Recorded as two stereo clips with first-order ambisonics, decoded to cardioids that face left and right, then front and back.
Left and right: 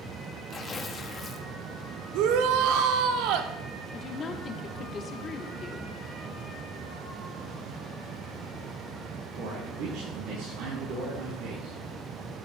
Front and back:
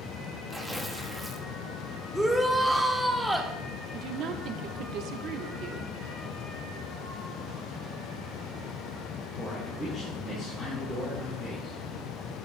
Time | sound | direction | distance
0.5 | tearing paper | 90° left | 0.9 m
2.1 | a shout | 95° right | 1.2 m
3.9 | a woman speaking | 145° left | 1.0 m
9.3 | a man speaking | 70° right | 5 m